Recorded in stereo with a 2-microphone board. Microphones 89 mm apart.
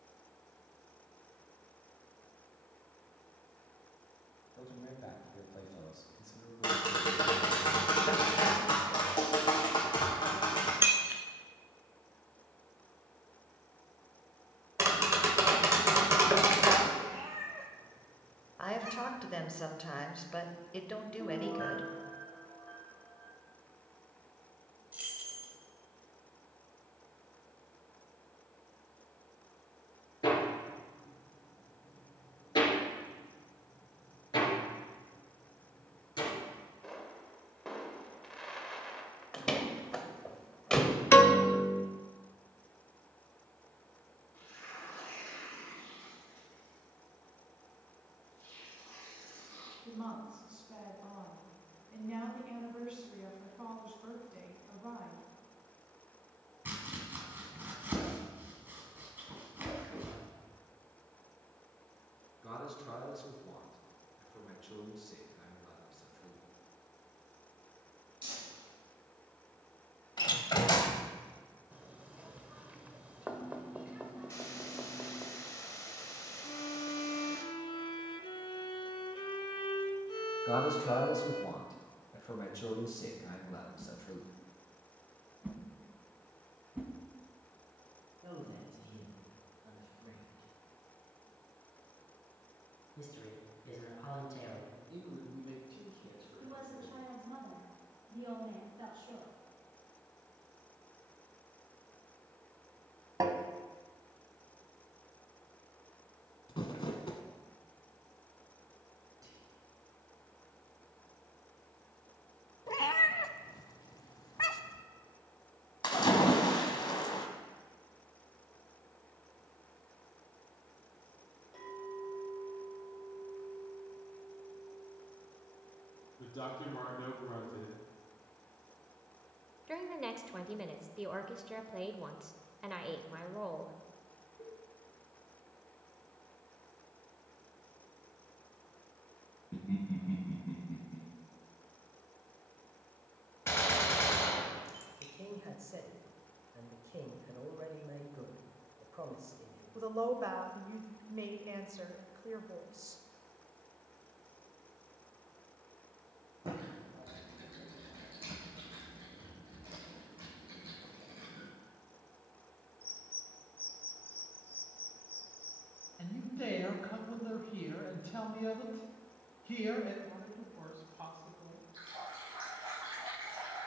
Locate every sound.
4.6 s a man speaking: 45° left (ahead or behind), 2.5 m
6.6 s tapping: 60° left (ahead or behind), 3.5 m
10.8 s breaking glass: 30° right (ahead or behind), 1.3 m
14.8 s tapping: 35° right (ahead or behind), 1.5 m
17.0 s a cat meowing: 35° right (ahead or behind), 1.8 m
18.6 s a woman speaking: 10° left (ahead or behind), 1.2 m
21.2 s a piano: 15° left (ahead or behind), 5.5 m
24.9 s keys jangling: 20° right (ahead or behind), 1.2 m
30.2 s hammering: 60° left (ahead or behind), 3 m
36.8 s a pop: 5° left (ahead or behind), 1.4 m
39.3 s a door slam: 10° left (ahead or behind), 1.2 m
41.1 s a piano: 25° left (ahead or behind), 0.7 m
44.3 s tearing paper: 25° left (ahead or behind), 6 m
49.9 s a woman speaking: 15° right (ahead or behind), 3.5 m
56.6 s chopping: 25° right (ahead or behind), 2 m
62.4 s a man speaking: 5° right (ahead or behind), 3.5 m
68.2 s crumpling: 70° right (ahead or behind), 6 m
70.2 s a door slam: 55° left (ahead or behind), 0.9 m
71.7 s knocking: 15° right (ahead or behind), 1.2 m
74.3 s a hiss: 35° left (ahead or behind), 1.2 m
76.4 s a violin: 70° left (ahead or behind), 0.7 m
80.5 s a man speaking: 45° left (ahead or behind), 1.3 m
83.8 s a whoosh: 15° right (ahead or behind), 1.6 m
88.2 s a man speaking: 80° right, 5.5 m
93.0 s a man speaking: 40° left (ahead or behind), 4.5 m
94.8 s a man speaking: 70° right (ahead or behind), 4.5 m
96.4 s a woman speaking: 65° right (ahead or behind), 5.5 m
103.2 s tapping: 45° right (ahead or behind), 1.1 m
106.5 s crumpling: 70° left (ahead or behind), 1.0 m
109.2 s whispering: 40° right (ahead or behind), 4 m
112.7 s a cat meowing: 50° left (ahead or behind), 0.5 m
115.8 s a splash: 60° left (ahead or behind), 1.3 m
121.5 s a clink: centre (ahead or behind), 6 m
126.2 s a man speaking: 50° left (ahead or behind), 4 m
129.7 s a woman speaking: 5° right (ahead or behind), 0.8 m
134.4 s a cowbell: 70° left (ahead or behind), 3.5 m
139.5 s laughter: 20° left (ahead or behind), 3 m
143.5 s a gunshot: 30° left (ahead or behind), 1.3 m
145.0 s a man speaking: 35° right (ahead or behind), 1.4 m
149.8 s a woman speaking: 40° right (ahead or behind), 1.0 m
156.4 s typing on a keyboard: 85° right, 6 m
162.8 s a bird: 20° left (ahead or behind), 0.6 m
166.0 s a man speaking: 25° left (ahead or behind), 1.4 m
170.0 s a woman speaking: 25° right (ahead or behind), 1.9 m
171.7 s a running tap: 70° right (ahead or behind), 6 m